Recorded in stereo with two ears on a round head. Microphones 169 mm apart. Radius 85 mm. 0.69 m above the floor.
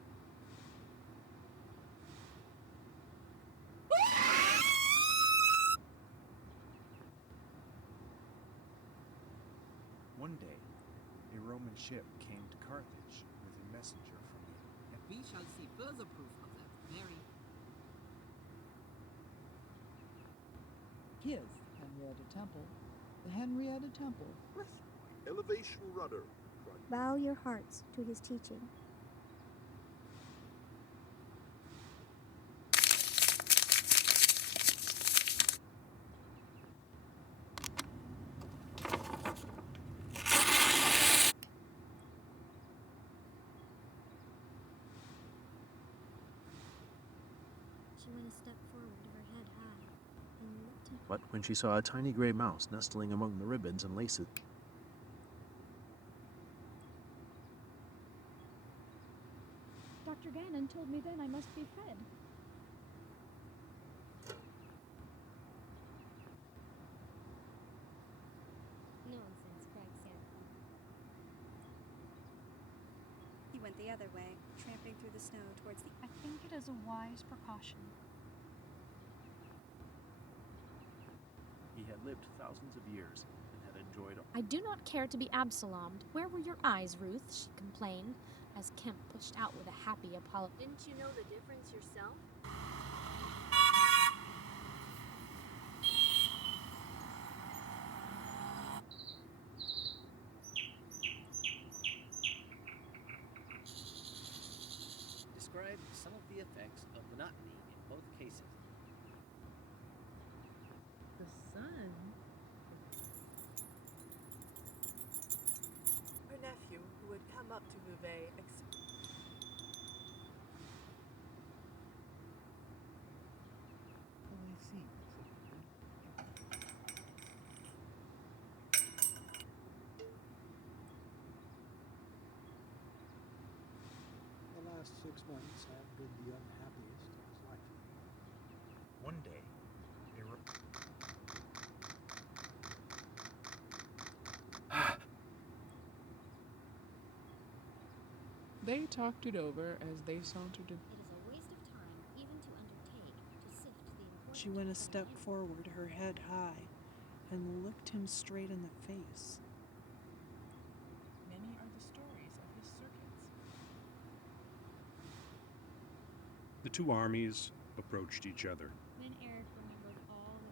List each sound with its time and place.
3.9 s a scream: 45° right (ahead or behind); by 5.8 s 10° right (ahead or behind)
10.2 s a man speaking: 25° right (ahead or behind)
15.1 s a man speaking: 25° right (ahead or behind)
21.2 s a woman speaking: 30° left (ahead or behind)
24.6 s a man speaking: 15° left (ahead or behind)
26.9 s a woman speaking: 15° left (ahead or behind)
32.7 s crumpling: 55° left (ahead or behind)
37.6 s tearing paper: centre (ahead or behind)
41.4 s a finger snap: 15° right (ahead or behind)
48.0 s a woman speaking: 25° right (ahead or behind)
51.1 s a man speaking: 15° right (ahead or behind)
54.4 s a finger snap: 20° left (ahead or behind)
60.0 s a woman speaking: 35° right (ahead or behind)
64.2 s a microwave: 15° right (ahead or behind)
69.0 s a woman speaking: 45° right (ahead or behind)
73.5 s a woman speaking: 50° right (ahead or behind)
76.0 s a woman speaking: 5° left (ahead or behind)
81.8 s a man speaking: 10° right (ahead or behind)
84.3 s a woman speaking: 20° right (ahead or behind)
90.6 s a woman speaking: 70° right (ahead or behind)
92.4 s a car horn: 85° right
98.9 s a bird: 30° right (ahead or behind)
105.3 s a man speaking: 45° right (ahead or behind)
111.2 s a woman speaking: 80° right
112.9 s keys jangling: 50° right (ahead or behind)
116.3 s a woman speaking: 15° right (ahead or behind)
118.7 s a bell: 85° right
124.3 s a man speaking: 40° right (ahead or behind)
126.2 s a doorbell: 45° right (ahead or behind)
130.0 s a cowbell: 75° right (ahead or behind)
134.5 s a man speaking: 20° left (ahead or behind)
139.0 s a man speaking: 5° left (ahead or behind)
140.5 s a camera shutter: 5° right (ahead or behind)
144.7 s a gasp: 5° right (ahead or behind)
148.6 s a woman speaking: 30° right (ahead or behind)
150.9 s a woman speaking: 90° right
154.3 s a woman speaking: 40° left (ahead or behind)
161.2 s a woman speaking: 40° right (ahead or behind)
166.6 s a man speaking: 45° left (ahead or behind)
169.0 s a woman speaking: 65° right (ahead or behind)